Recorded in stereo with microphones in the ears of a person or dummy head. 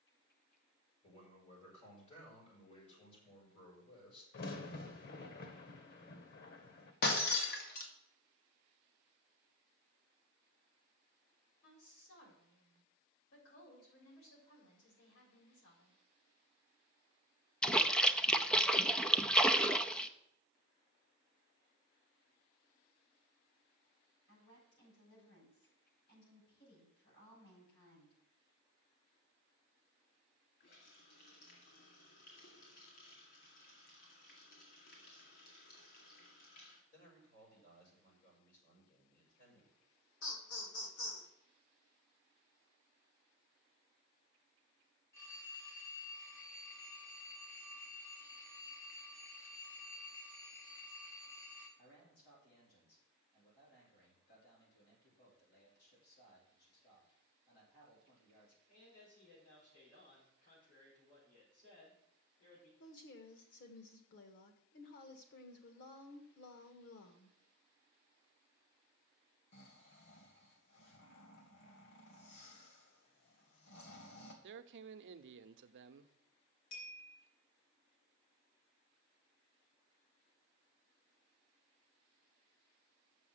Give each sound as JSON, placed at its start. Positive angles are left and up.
{"t": 1.0, "sound": "a man speaking", "side_deg": 35, "distance_m": 6.0}
{"t": 4.3, "sound": "a crack", "side_deg": 60, "distance_m": 1.1}
{"t": 7.0, "sound": "breaking glass", "side_deg": 60, "distance_m": 1.8}
{"t": 11.6, "sound": "a woman speaking", "side_deg": 80, "distance_m": 4.0}
{"t": 17.6, "sound": "a splash", "side_deg": 5, "distance_m": 0.6}
{"t": 24.3, "sound": "a woman speaking", "side_deg": 65, "distance_m": 7.0}
{"t": 30.6, "sound": "a running tap", "side_deg": 60, "distance_m": 3.0}
{"t": 36.9, "sound": "a man speaking", "side_deg": 50, "distance_m": 6.5}
{"t": 40.2, "sound": "laughter", "side_deg": 85, "distance_m": 2.5}
{"t": 45.1, "sound": "a phone ringing", "side_deg": 10, "distance_m": 3.5}
{"t": 51.8, "sound": "a man speaking", "side_deg": 55, "distance_m": 4.5}
{"t": 58.7, "sound": "a man speaking", "side_deg": 65, "distance_m": 6.0}
{"t": 62.8, "sound": "a woman speaking", "side_deg": 60, "distance_m": 1.4}
{"t": 69.5, "sound": "snoring", "side_deg": 70, "distance_m": 1.8}
{"t": 74.4, "sound": "a man speaking", "side_deg": -70, "distance_m": 0.7}
{"t": 76.7, "sound": "a bell", "side_deg": 60, "distance_m": 3.0}